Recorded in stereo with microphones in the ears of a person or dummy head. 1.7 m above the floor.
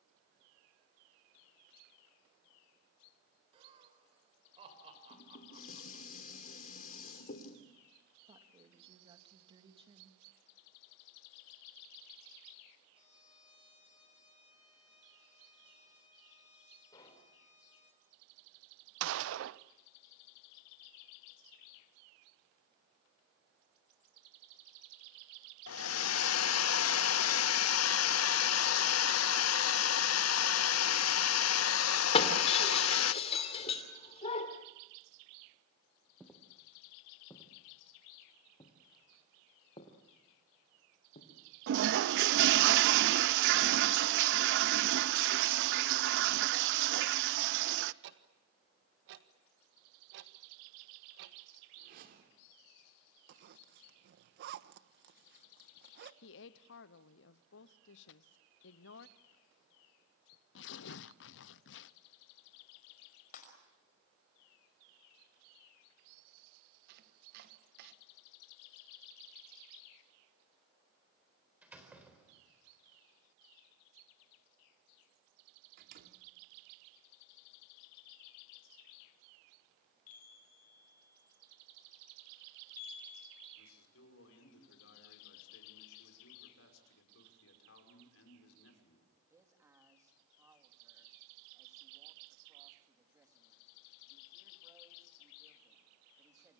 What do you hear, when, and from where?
3.5 s laughter: 30° right (ahead or behind), 7 m
5.1 s dishes clattering: 40° left (ahead or behind), 3 m
8.3 s a woman speaking: 30° right (ahead or behind), 2.5 m
12.9 s a trumpet: 35° left (ahead or behind), 4 m
16.9 s knocking: 25° left (ahead or behind), 5.5 m
19.0 s a gunshot: 80° right, 0.7 m
25.7 s a hair dryer: 80° left, 0.6 m
32.1 s breaking glass: 35° left (ahead or behind), 2.5 m
36.2 s footsteps: 5° left (ahead or behind), 4 m; by 41.4 s 45° left (ahead or behind), 5 m
41.7 s a toilet flushing: 70° right (ahead or behind), 0.6 m
48.0 s ticking: 70° right (ahead or behind), 1.6 m
51.8 s a whoosh: 55° right (ahead or behind), 3.5 m
53.3 s a zipper: 60° right (ahead or behind), 1.1 m
56.2 s a woman speaking: 70° left (ahead or behind), 0.8 m
58.1 s tearing paper: 70° left (ahead or behind), 0.7 m
63.3 s breaking glass: 50° left (ahead or behind), 5.5 m
66.9 s chopping: 55° right (ahead or behind), 1.7 m
71.6 s a door slam: 10° right (ahead or behind), 4.5 m
75.8 s a door slam: 50° right (ahead or behind), 2.5 m
80.1 s a chime: 50° left (ahead or behind), 9 m
83.6 s a man speaking: 85° left, 5.5 m
89.3 s a man speaking: 20° right (ahead or behind), 3 m